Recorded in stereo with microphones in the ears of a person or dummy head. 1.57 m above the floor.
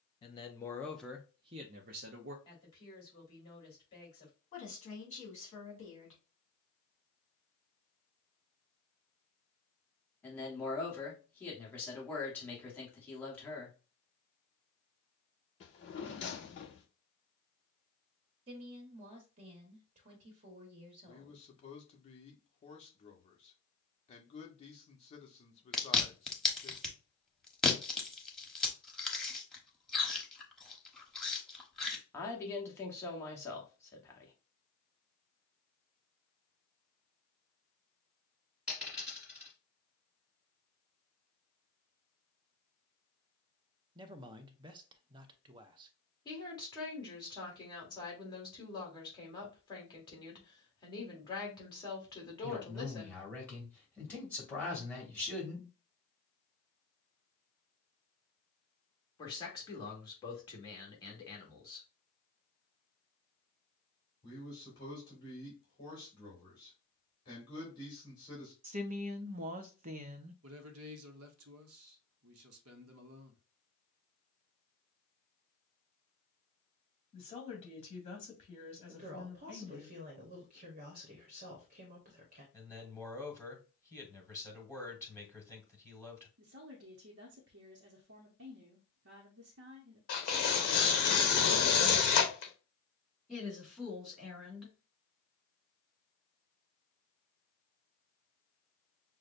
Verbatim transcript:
And then, moreover, he had never said a word. And the peers will be noticed bags of "What a strange use for a beard." And then, moreover, he had never said a word to make her think that he loved her. Simeon was then twenty-four years old. We were supposed to be horse drovers, and good, decent citizens besides. I begin to think so myself, said Patty. Never mind, best not to ask. He heard strangers talking outside when those two loggers came up, Frank continued, and even dragged himself to the door to listen. You don't know me, I reckon, and 'tain't surprising that you shouldn't. Where sex belongs both to man and animals. We were supposed to be horse drovers, and good, decent citizens. Simeon was then. Whatever days are left to us, we shall spend them alone. The solar deity thus appears as the a girl, form of possibly anger. Feeling a little curiosity herself, came up with her cat. And then, moreover, he had never said a word to make her think that he loved her. The solar deity thus appears as a form of Anu, god of the sky and of... It is a fool's errand.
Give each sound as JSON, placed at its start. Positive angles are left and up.
{"t": 0.2, "sound": "a man speaking", "side_deg": 30, "distance_m": 0.8}
{"t": 2.5, "sound": "a woman speaking", "side_deg": 25, "distance_m": 2.5}
{"t": 4.5, "sound": "a woman speaking", "side_deg": 35, "distance_m": 2.5}
{"t": 10.2, "sound": "a man speaking", "side_deg": 10, "distance_m": 1.4}
{"t": 15.6, "sound": "a drawer", "side_deg": 25, "distance_m": 0.7}
{"t": 18.5, "sound": "a woman speaking", "side_deg": -35, "distance_m": 1.2}
{"t": 21.1, "sound": "a man speaking", "side_deg": 30, "distance_m": 0.9}
{"t": 25.7, "sound": "chewing", "side_deg": 5, "distance_m": 1.0}
{"t": 32.1, "sound": "a woman speaking", "side_deg": 15, "distance_m": 1.1}
{"t": 38.7, "sound": "a dropped coin", "side_deg": -10, "distance_m": 1.7}
{"t": 44.0, "sound": "a man speaking", "side_deg": -25, "distance_m": 0.6}
{"t": 46.2, "sound": "a woman speaking", "side_deg": 20, "distance_m": 1.8}
{"t": 52.4, "sound": "a man speaking", "side_deg": 10, "distance_m": 2.5}
{"t": 59.2, "sound": "a man speaking", "side_deg": 20, "distance_m": 1.6}
{"t": 64.2, "sound": "a man speaking", "side_deg": 25, "distance_m": 2.5}
{"t": 68.6, "sound": "a woman speaking", "side_deg": -45, "distance_m": 0.6}
{"t": 70.4, "sound": "a man speaking", "side_deg": -80, "distance_m": 0.9}
{"t": 77.1, "sound": "a woman speaking", "side_deg": 35, "distance_m": 2.0}
{"t": 78.9, "sound": "a woman speaking", "side_deg": -45, "distance_m": 1.0}
{"t": 82.5, "sound": "a man speaking", "side_deg": -5, "distance_m": 1.3}
{"t": 86.4, "sound": "a woman speaking", "side_deg": -70, "distance_m": 0.8}
{"t": 90.1, "sound": "tearing paper", "side_deg": 50, "distance_m": 1.0}
{"t": 93.3, "sound": "a woman speaking", "side_deg": 0, "distance_m": 2.5}